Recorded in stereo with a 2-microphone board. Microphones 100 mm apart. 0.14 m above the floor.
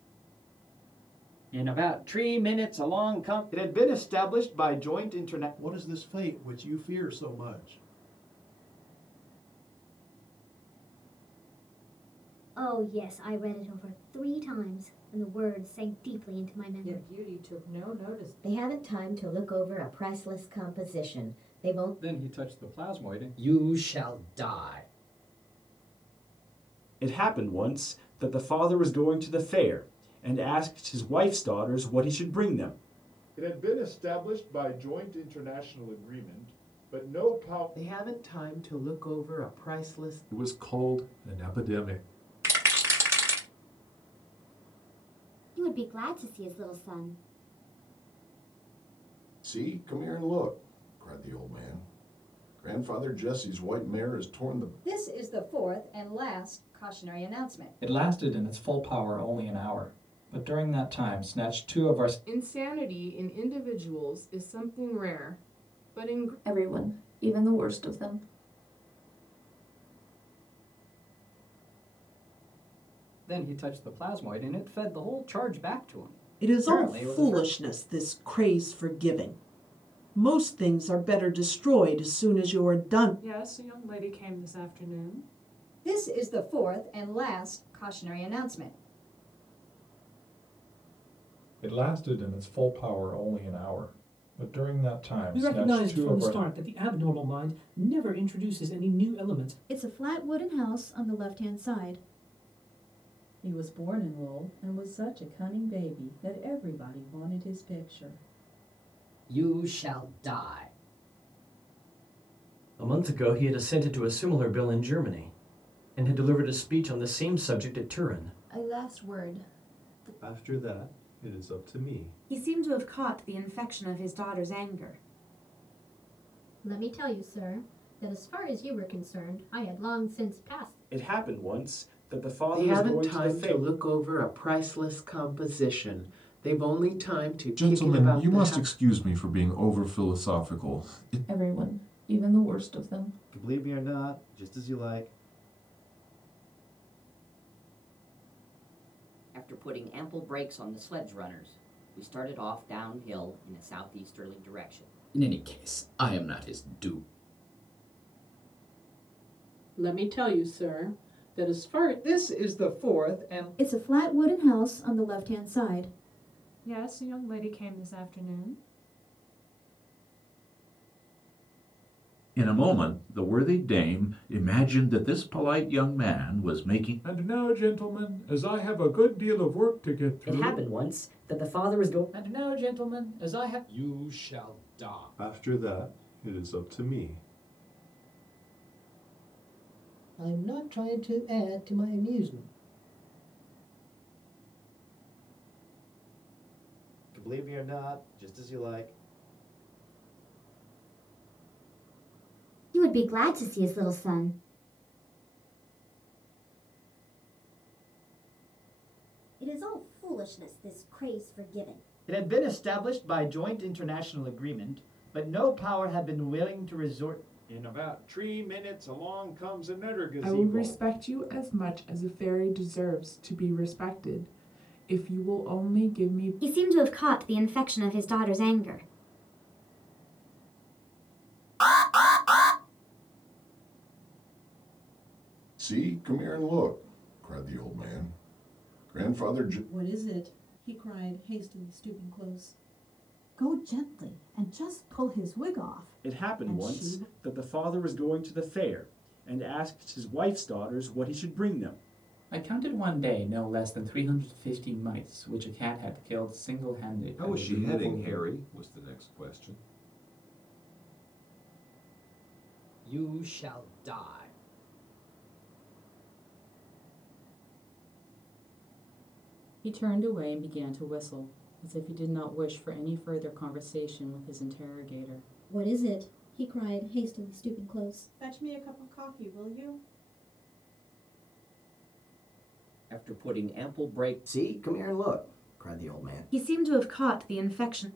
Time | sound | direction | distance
1.5 | a man speaking | 35° right (ahead or behind) | 2 m
3.5 | a man speaking | 15° left (ahead or behind) | 1.1 m
5.6 | a man speaking | 40° right (ahead or behind) | 2.5 m
12.6 | a woman speaking | 10° right (ahead or behind) | 1.1 m
16.8 | a woman speaking | 55° right (ahead or behind) | 2.5 m
18.4 | a woman speaking | 45° right (ahead or behind) | 2.5 m
22.0 | a man speaking | 25° right (ahead or behind) | 1.9 m
23.4 | a man speaking | 35° right (ahead or behind) | 2 m
27.0 | a man speaking | 5° left (ahead or behind) | 1.2 m
33.4 | a man speaking | 40° right (ahead or behind) | 1.9 m
37.8 | a woman speaking | 20° left (ahead or behind) | 1.2 m
40.3 | a man speaking | 5° right (ahead or behind) | 1.3 m
42.4 | a rattle | 25° right (ahead or behind) | 1.1 m
45.6 | a woman speaking | 15° right (ahead or behind) | 1.3 m
49.4 | a man speaking | 50° right (ahead or behind) | 1.7 m
54.9 | a woman speaking | 40° right (ahead or behind) | 2.0 m
57.8 | a man speaking | 45° right (ahead or behind) | 3 m
62.3 | a woman speaking | 15° right (ahead or behind) | 1.1 m
66.5 | a woman speaking | 30° right (ahead or behind) | 1.5 m
73.3 | a man speaking | 30° right (ahead or behind) | 1.1 m
76.4 | a woman speaking | 10° right (ahead or behind) | 1.3 m
83.2 | a woman speaking | 10° right (ahead or behind) | 1.4 m
85.8 | a woman speaking | 5° left (ahead or behind) | 1.6 m
91.6 | a man speaking | 40° right (ahead or behind) | 2 m
95.3 | a man speaking | 60° right (ahead or behind) | 2.5 m
99.7 | a woman speaking | 5° right (ahead or behind) | 1.2 m
103.4 | a woman speaking | 45° right (ahead or behind) | 2 m
109.3 | a man speaking | 40° right (ahead or behind) | 2 m
112.8 | a man speaking | 10° right (ahead or behind) | 1.5 m
118.5 | a woman speaking | 5° right (ahead or behind) | 2 m
120.2 | a man speaking | 30° right (ahead or behind) | 2.5 m
122.3 | a woman speaking | 20° right (ahead or behind) | 1.3 m
126.6 | a woman speaking | 25° left (ahead or behind) | 1.6 m
130.9 | a man speaking | 20° right (ahead or behind) | 1.5 m
132.5 | a woman speaking | 15° right (ahead or behind) | 1.4 m
137.6 | a man speaking | 5° right (ahead or behind) | 1.2 m
141.3 | a woman speaking | 50° right (ahead or behind) | 2 m
143.3 | a man speaking | 25° left (ahead or behind) | 1.4 m
149.3 | a man speaking | 15° right (ahead or behind) | 1.0 m
155.1 | a man speaking | centre (ahead or behind) | 1.2 m
159.8 | a woman speaking | 45° right (ahead or behind) | 2 m
162.0 | a woman speaking | 15° right (ahead or behind) | 1.1 m
163.6 | a woman speaking | 20° left (ahead or behind) | 1.3 m
166.7 | a woman speaking | 5° right (ahead or behind) | 1.4 m
172.4 | a man speaking | 5° left (ahead or behind) | 1.2 m
177.0 | a man speaking | 25° left (ahead or behind) | 1.2 m
180.3 | a man speaking | 15° right (ahead or behind) | 1.5 m
182.1 | a man speaking | 45° right (ahead or behind) | 1.4 m
183.7 | a man speaking | 50° right (ahead or behind) | 2 m
185.2 | a man speaking | 30° right (ahead or behind) | 2.5 m
190.2 | a man speaking | 55° right (ahead or behind) | 2.5 m
197.1 | a man speaking | 45° right (ahead or behind) | 2.5 m
202.7 | a woman speaking | 35° right (ahead or behind) | 1.9 m
209.4 | a woman speaking | 25° right (ahead or behind) | 1.7 m
212.1 | a man speaking | 5° right (ahead or behind) | 1.7 m
217.5 | a man speaking | 45° right (ahead or behind) | 2.5 m
220.2 | a woman speaking | 5° left (ahead or behind) | 1.4 m
226.4 | a woman speaking | 15° right (ahead or behind) | 1.2 m
231.6 | an alarm | centre (ahead or behind) | 1.2 m
235.6 | a man speaking | 40° right (ahead or behind) | 2.0 m
239.7 | a woman speaking | 45° right (ahead or behind) | 1.6 m
243.4 | a woman speaking | 45° right (ahead or behind) | 2.5 m
246.0 | a man speaking | 15° right (ahead or behind) | 1.9 m
252.3 | a man speaking | 45° right (ahead or behind) | 1.5 m
257.2 | a man speaking | 20° left (ahead or behind) | 1.6 m
262.9 | a man speaking | 15° right (ahead or behind) | 1.3 m
269.6 | a woman speaking | 20° right (ahead or behind) | 1.7 m
275.5 | a woman speaking | 40° right (ahead or behind) | 3 m
278.2 | a woman speaking | 45° right (ahead or behind) | 2 m
282.9 | a man speaking | 40° right (ahead or behind) | 2.5 m
284.3 | a man speaking | 20° left (ahead or behind) | 1.1 m
286.3 | a woman speaking | 10° right (ahead or behind) | 1.5 m